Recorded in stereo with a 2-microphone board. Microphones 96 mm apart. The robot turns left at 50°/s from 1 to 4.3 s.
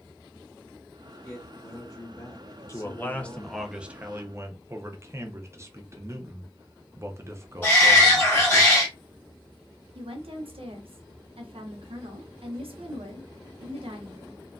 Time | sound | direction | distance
1.2 | a man speaking | 140° left | 0.7 m
2.7 | a man speaking | 45° left | 0.6 m
7.6 | a shout | 15° left (ahead or behind) | 0.6 m
9.9 | a woman speaking | 80° right | 0.8 m